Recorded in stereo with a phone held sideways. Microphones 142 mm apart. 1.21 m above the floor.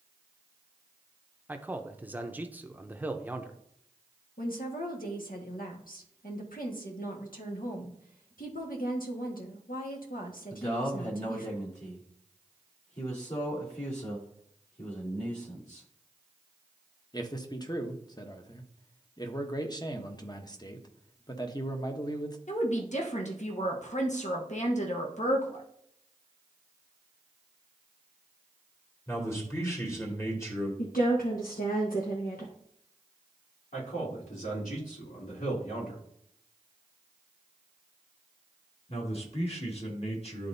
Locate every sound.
1.5 s a man speaking: 10° right (ahead or behind), 0.7 m
4.4 s a woman speaking: 85° left, 1.6 m
10.5 s a man speaking: 55° left (ahead or behind), 3 m
17.1 s a man speaking: 30° left (ahead or behind), 0.9 m
22.5 s a woman speaking: 55° left (ahead or behind), 1.1 m
29.1 s a man speaking: 20° left (ahead or behind), 2.5 m
30.8 s a woman speaking: 85° left, 1.2 m
33.7 s a man speaking: 80° left, 3.5 m
38.9 s a man speaking: 45° left (ahead or behind), 1.9 m